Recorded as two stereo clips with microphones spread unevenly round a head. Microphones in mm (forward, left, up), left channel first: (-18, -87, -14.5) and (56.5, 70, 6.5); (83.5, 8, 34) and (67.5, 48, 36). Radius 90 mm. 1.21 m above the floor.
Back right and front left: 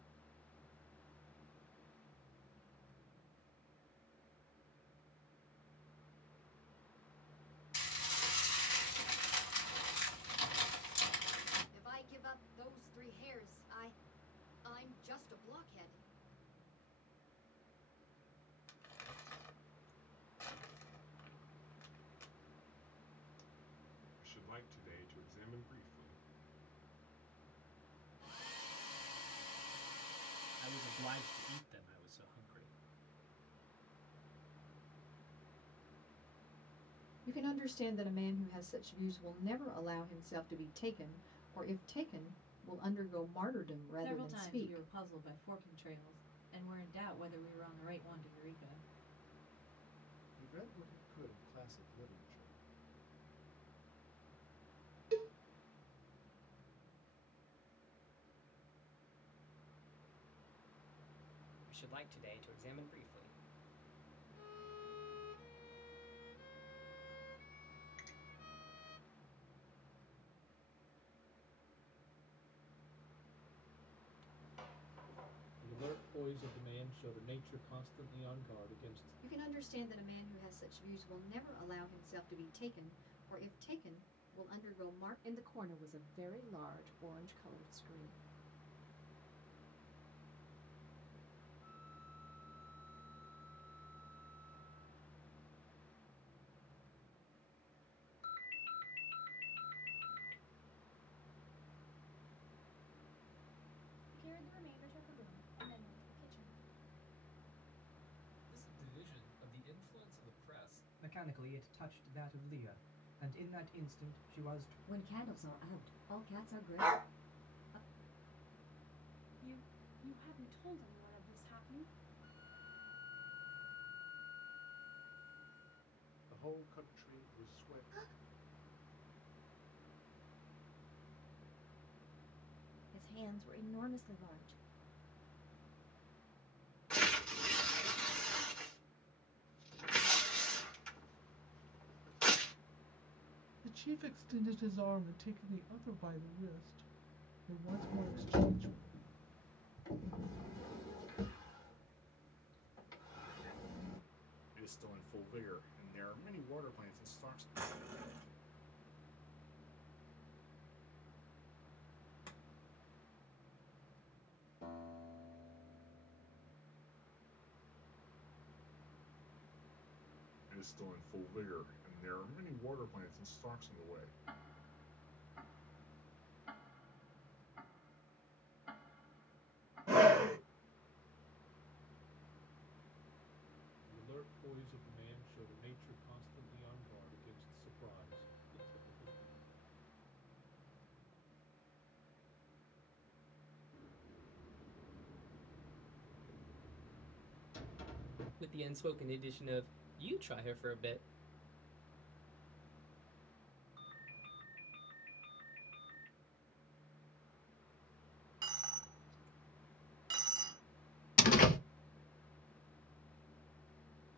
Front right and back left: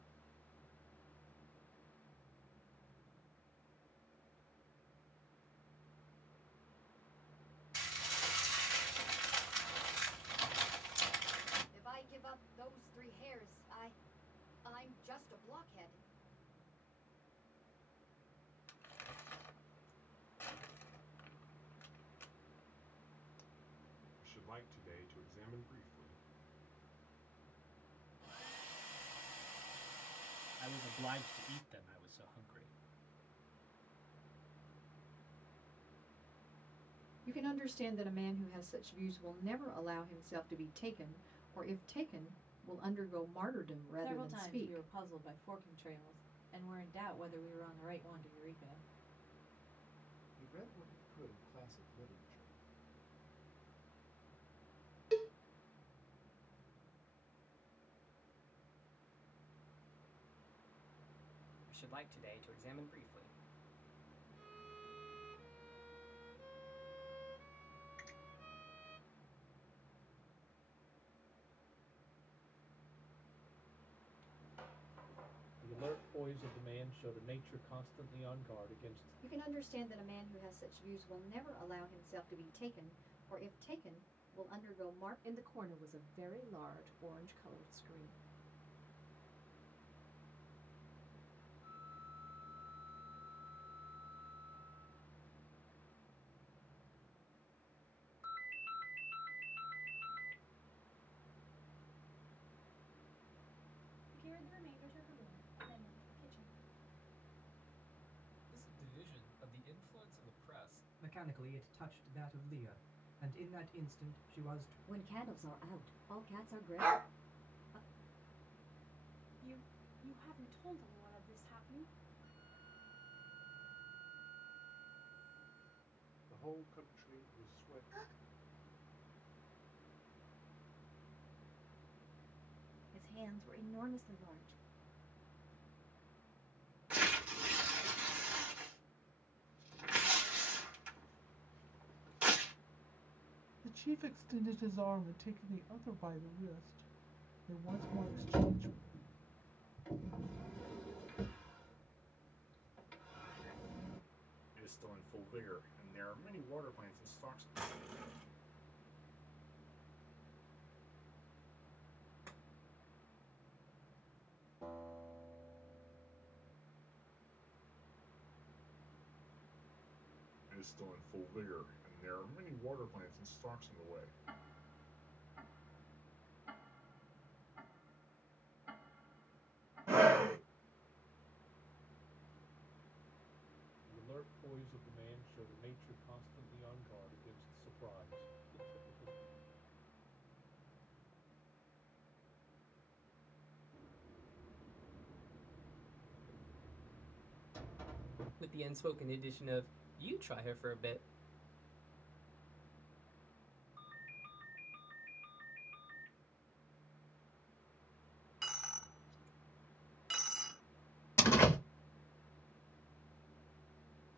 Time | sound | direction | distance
7.7 | dishes clattering | 150° right | 1.9 m
11.7 | a woman speaking | 110° right | 1.1 m
18.7 | crumpling | 40° right | 0.6 m
24.2 | a man speaking | 155° right | 2 m
28.2 | a hair dryer | 145° right | 1.5 m
30.6 | a man speaking | 60° left | 0.6 m
37.3 | a woman speaking | 175° right | 0.9 m
44.0 | a woman speaking | 130° right | 1.4 m
50.4 | a man speaking | 115° right | 1.0 m
55.1 | a cowbell | 25° left | 0.7 m
61.7 | a man speaking | 75° right | 0.8 m
64.3 | a violin | 160° right | 0.7 m
68.0 | a finger snap | 145° right | 1.5 m
74.2 | footsteps | 130° left | 1.4 m
75.6 | a man speaking | 150° right | 1.5 m
79.2 | a woman speaking | 110° right | 1.4 m
85.2 | a woman speaking | 135° left | 0.5 m
91.6 | a flute | 95° right | 1.9 m
98.2 | a ringtone | 175° right | 1.5 m
104.1 | a woman speaking | 175° left | 1.4 m
105.6 | a piano | 175° right | 1.5 m
108.5 | a man speaking | 150° right | 2.0 m
111.0 | a man speaking | 155° right | 2.0 m
114.9 | a woman speaking | 130° right | 1.0 m
116.8 | a dog barking | 130° left | 1.1 m
119.4 | a woman speaking | 160° right | 1.8 m
122.2 | a flute | 145° right | 1.9 m
126.3 | a man speaking | 120° right | 0.9 m
127.9 | a gasp | 85° left | 0.6 m
132.9 | a woman speaking | straight behind | 0.7 m
136.9 | tearing paper | 170° left | 0.8 m
143.6 | a woman speaking | 95° left | 0.6 m
147.7 | a sliding door | 60° right | 0.8 m
154.6 | a man speaking | 100° right | 1.0 m
157.6 | a drawer | 75° left | 0.6 m
162.3 | chopping | 175° left | 1.0 m
164.6 | a guitar | 160° right | 1.4 m
170.5 | a man speaking | 170° left | 1.2 m
174.3 | ticking | 140° left | 0.7 m
179.9 | a scream | 140° left | 1.2 m
183.9 | a man speaking | 150° right | 1.5 m
188.1 | a piano | 145° right | 1.5 m
193.7 | a sliding door | 140° right | 1.3 m
198.4 | a man speaking | 120° left | 0.7 m
203.8 | a ringtone | 135° left | 1.1 m
208.4 | a dropped coin | 40° left | 0.5 m
211.2 | a door slam | 75° right | 0.7 m